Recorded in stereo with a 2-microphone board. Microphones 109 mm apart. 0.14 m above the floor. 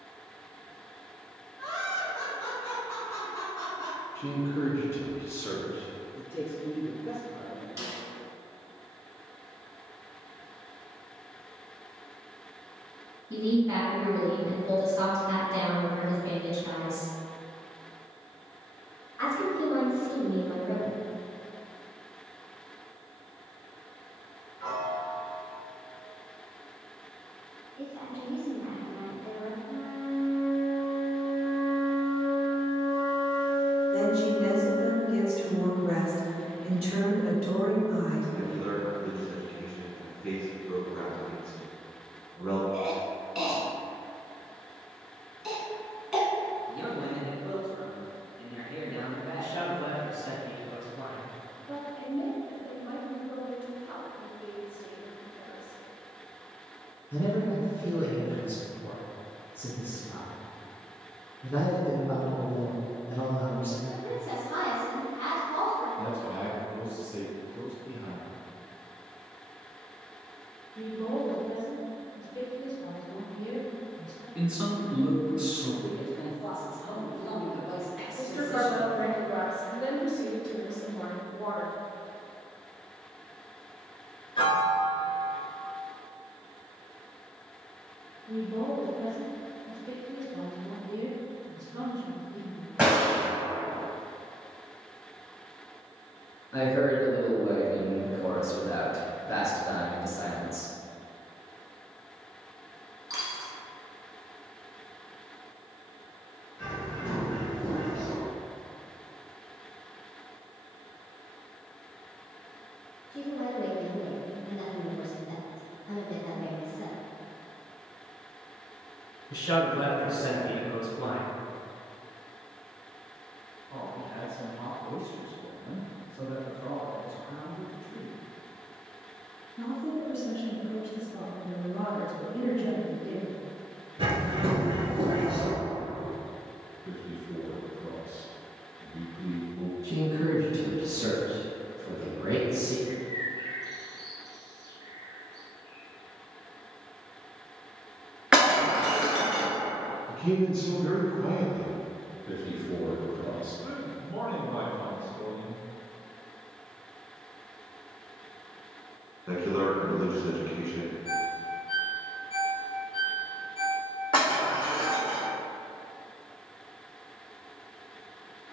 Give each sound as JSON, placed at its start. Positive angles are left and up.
{"t": 1.6, "sound": "laughter", "side_deg": 5, "distance_m": 1.5}
{"t": 4.2, "sound": "a man speaking", "side_deg": 25, "distance_m": 1.2}
{"t": 6.2, "sound": "a man speaking", "side_deg": 25, "distance_m": 1.3}
{"t": 7.8, "sound": "a snare drum", "side_deg": -25, "distance_m": 1.2}
{"t": 13.3, "sound": "a woman speaking", "side_deg": -25, "distance_m": 1.6}
{"t": 19.2, "sound": "a woman speaking", "side_deg": 30, "distance_m": 1.8}
{"t": 24.6, "sound": "a piano", "side_deg": 35, "distance_m": 1.8}
{"t": 27.8, "sound": "a woman speaking", "side_deg": -20, "distance_m": 1.4}
{"t": 29.7, "sound": "a flute", "side_deg": 5, "distance_m": 1.2}
{"t": 33.9, "sound": "a woman speaking", "side_deg": 10, "distance_m": 1.6}
{"t": 38.4, "sound": "a man speaking", "side_deg": 10, "distance_m": 1.2}
{"t": 42.7, "sound": "a cough", "side_deg": -5, "distance_m": 1.2}
{"t": 46.7, "sound": "a man speaking", "side_deg": -10, "distance_m": 1.3}
{"t": 49.4, "sound": "a man speaking", "side_deg": 35, "distance_m": 1.3}
{"t": 51.6, "sound": "a woman speaking", "side_deg": -15, "distance_m": 1.5}
{"t": 57.1, "sound": "a man speaking", "side_deg": 20, "distance_m": 1.1}
{"t": 63.9, "sound": "a woman speaking", "side_deg": 30, "distance_m": 1.8}
{"t": 66.0, "sound": "a man speaking", "side_deg": -20, "distance_m": 1.1}
{"t": 70.8, "sound": "a woman speaking", "side_deg": -35, "distance_m": 2.0}
{"t": 74.3, "sound": "a man speaking", "side_deg": -10, "distance_m": 1.0}
{"t": 75.8, "sound": "a man speaking", "side_deg": -5, "distance_m": 1.9}
{"t": 78.2, "sound": "a woman speaking", "side_deg": 40, "distance_m": 2.0}
{"t": 84.4, "sound": "a piano", "side_deg": 55, "distance_m": 0.9}
{"t": 88.3, "sound": "a woman speaking", "side_deg": -35, "distance_m": 1.4}
{"t": 92.8, "sound": "a gunshot", "side_deg": -10, "distance_m": 1.9}
{"t": 96.5, "sound": "a man speaking", "side_deg": 30, "distance_m": 1.2}
{"t": 103.1, "sound": "a dropped coin", "side_deg": -35, "distance_m": 1.0}
{"t": 106.6, "sound": "a bird", "side_deg": 20, "distance_m": 1.7}
{"t": 113.1, "sound": "a woman speaking", "side_deg": 15, "distance_m": 1.8}
{"t": 119.3, "sound": "a man speaking", "side_deg": 40, "distance_m": 1.4}
{"t": 123.7, "sound": "a man speaking", "side_deg": -20, "distance_m": 1.4}
{"t": 129.6, "sound": "a woman speaking", "side_deg": 25, "distance_m": 1.8}
{"t": 134.0, "sound": "a bird", "side_deg": -55, "distance_m": 0.6}
{"t": 136.8, "sound": "a man speaking", "side_deg": -25, "distance_m": 1.1}
{"t": 139.8, "sound": "a man speaking", "side_deg": -35, "distance_m": 1.9}
{"t": 142.8, "sound": "a bird", "side_deg": -35, "distance_m": 1.0}
{"t": 148.3, "sound": "breaking glass", "side_deg": -10, "distance_m": 1.3}
{"t": 150.1, "sound": "a man speaking", "side_deg": 5, "distance_m": 1.1}
{"t": 152.3, "sound": "a man speaking", "side_deg": 20, "distance_m": 1.4}
{"t": 153.6, "sound": "a man speaking", "side_deg": 20, "distance_m": 1.0}
{"t": 159.3, "sound": "a man speaking", "side_deg": -25, "distance_m": 1.1}
{"t": 161.1, "sound": "a ringtone", "side_deg": 60, "distance_m": 1.3}
{"t": 164.1, "sound": "breaking glass", "side_deg": 50, "distance_m": 2.0}